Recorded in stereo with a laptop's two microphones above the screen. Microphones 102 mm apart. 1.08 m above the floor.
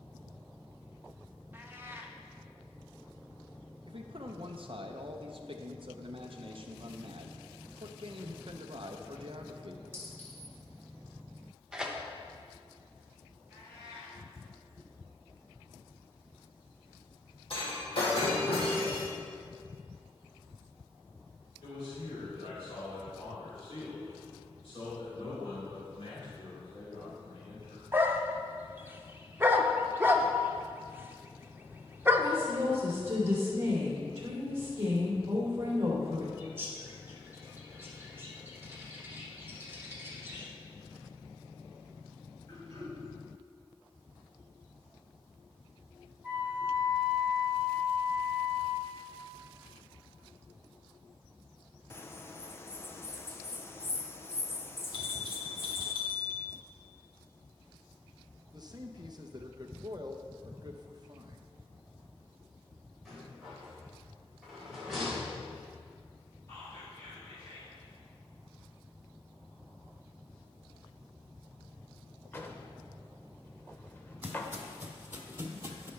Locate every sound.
1.5 s a cat meowing: 20° right (ahead or behind), 0.6 m
3.9 s a man speaking: 60° right (ahead or behind), 0.6 m
9.9 s a clink: 20° left (ahead or behind), 2.5 m
11.7 s tearing paper: 10° right (ahead or behind), 0.7 m
13.5 s a cat meowing: 10° right (ahead or behind), 3 m
17.5 s breaking glass: 70° left (ahead or behind), 3.5 m
21.6 s a man speaking: 80° left, 4 m
27.9 s a dog barking: 20° right (ahead or behind), 0.7 m
32.2 s a woman speaking: 30° right (ahead or behind), 3 m
36.4 s a bird: 25° right (ahead or behind), 1.3 m
42.5 s throat clearing: 40° left (ahead or behind), 2.5 m
46.2 s a flute: 20° right (ahead or behind), 2 m
51.9 s a bird: 25° left (ahead or behind), 0.6 m
54.9 s a bell: 50° left (ahead or behind), 1.9 m
58.5 s a man speaking: 45° right (ahead or behind), 0.7 m
63.0 s a rattle: 5° right (ahead or behind), 3 m
66.5 s whispering: 30° left (ahead or behind), 3.5 m
72.3 s a drawer: 20° left (ahead or behind), 0.8 m
74.2 s footsteps: 15° right (ahead or behind), 1.7 m; by 75.9 s 25° right (ahead or behind), 1.2 m